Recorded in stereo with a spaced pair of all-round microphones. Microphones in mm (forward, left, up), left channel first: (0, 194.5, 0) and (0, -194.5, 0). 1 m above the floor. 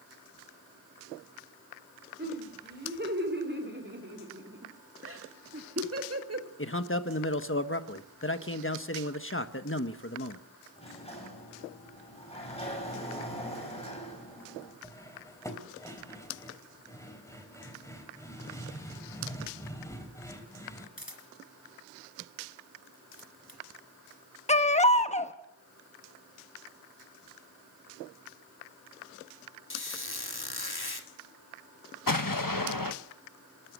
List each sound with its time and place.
2.2 s laughter: 30° right (ahead or behind), 4.5 m; by 6.5 s 40° right (ahead or behind), 1.9 m
6.6 s a man speaking: 35° left (ahead or behind), 1.3 m
10.8 s a sliding door: 15° left (ahead or behind), 8 m
14.8 s cutlery clinking: 10° left (ahead or behind), 3 m
21.0 s a camera shutter: 65° left (ahead or behind), 3.5 m
24.5 s a baby crying: 20° left (ahead or behind), 0.9 m
29.7 s a squeak: 80° left, 1.4 m
32.1 s an explosion: 60° left (ahead or behind), 1.2 m